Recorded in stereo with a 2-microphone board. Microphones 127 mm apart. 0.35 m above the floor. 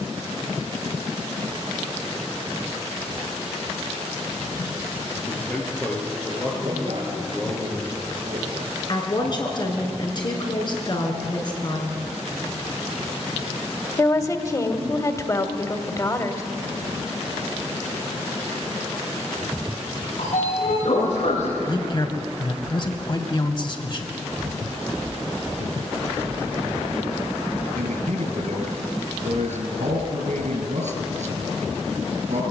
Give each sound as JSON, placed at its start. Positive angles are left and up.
{"t": 5.2, "sound": "a man speaking", "side_deg": 15, "distance_m": 6.5}
{"t": 6.6, "sound": "a man speaking", "side_deg": -55, "distance_m": 4.5}
{"t": 8.9, "sound": "a woman speaking", "side_deg": 40, "distance_m": 3.5}
{"t": 14.0, "sound": "a woman speaking", "side_deg": 25, "distance_m": 1.3}
{"t": 20.2, "sound": "a sliding door", "side_deg": 70, "distance_m": 8.5}
{"t": 21.7, "sound": "a woman speaking", "side_deg": 40, "distance_m": 2.0}
{"t": 27.8, "sound": "a man speaking", "side_deg": -80, "distance_m": 5.0}